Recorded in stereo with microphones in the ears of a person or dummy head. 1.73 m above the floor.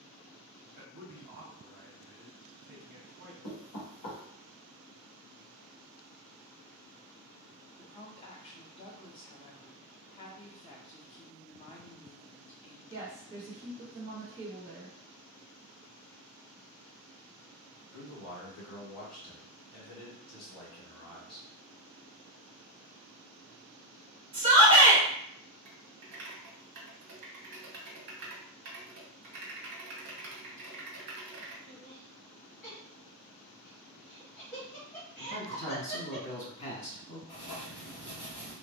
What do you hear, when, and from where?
0.8 s a man speaking: 55° right (ahead or behind), 1.0 m
3.4 s knocking: 45° left (ahead or behind), 0.8 m
7.8 s a woman speaking: 30° left (ahead or behind), 0.8 m
12.9 s a woman speaking: 20° right (ahead or behind), 1.3 m
17.9 s a man speaking: 85° left, 1.6 m
24.3 s a shout: 25° right (ahead or behind), 0.6 m
25.6 s typing on a keyboard: 60° right (ahead or behind), 1.2 m
31.7 s laughter: 15° left (ahead or behind), 1.0 m
35.2 s a man speaking: 35° left (ahead or behind), 1.8 m
37.3 s writing: 30° left (ahead or behind), 1.5 m